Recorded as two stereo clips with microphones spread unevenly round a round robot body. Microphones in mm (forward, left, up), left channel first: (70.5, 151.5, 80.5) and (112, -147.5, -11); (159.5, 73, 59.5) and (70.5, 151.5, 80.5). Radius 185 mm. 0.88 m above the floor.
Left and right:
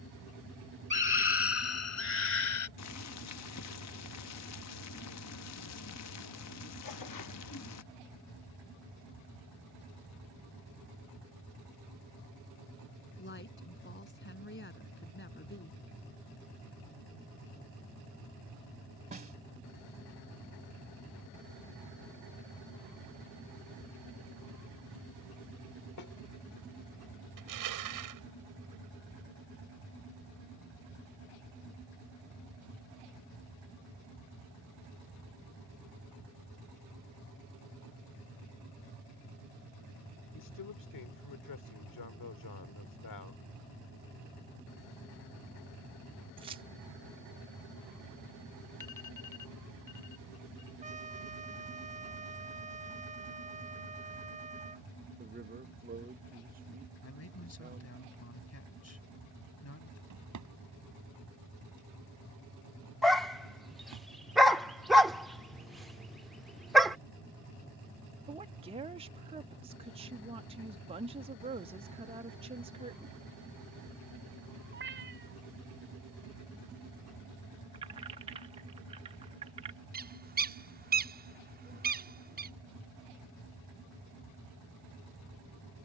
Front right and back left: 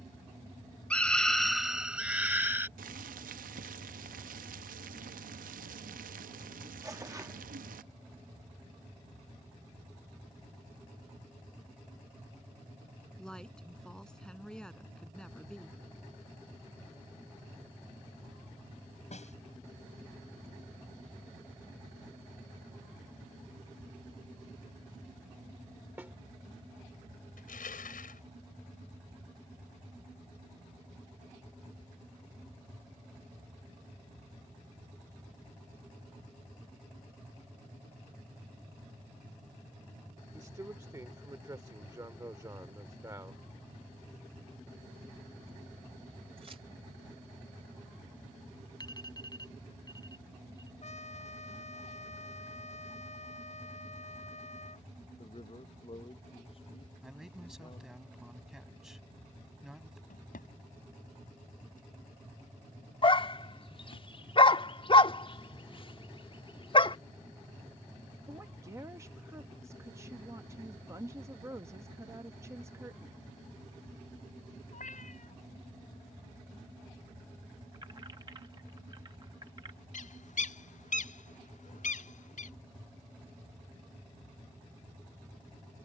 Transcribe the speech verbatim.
Light and false Henrietta could never be. He still abstained from addressing Jean Valjean as thou. The river flowed to the street. I laid myself down upon a couch, not with any. For what garish purpose could she want to use bunches of roses cut out of chintz curtain?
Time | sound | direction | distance
0.9 | a scream | 40° left | ?
2.8 | boiling | 150° left | ?
6.8 | tearing paper | 70° left | ?
13.2 | a woman speaking | 45° left | ?
19.1 | a snare drum | 15° right | ?
26.0 | a snare drum | 65° left | ?
27.4 | crushing | 55° right | ?
40.3 | a man speaking | 75° left | ?
46.4 | keys jangling | 155° right | ?
48.8 | an alarm | 15° left | ?
50.8 | a trumpet | 15° right | ?
55.2 | a man speaking | 40° right | ?
57.0 | a man speaking | 55° left | ?
60.1 | a drawer | 45° right | ?
63.0 | a dog barking | 15° left | ?
68.3 | a woman speaking | 145° right | ?
74.7 | a cat meowing | 20° right | ?
77.7 | keys jangling | 150° right | ?
79.9 | a bird | 15° right | ?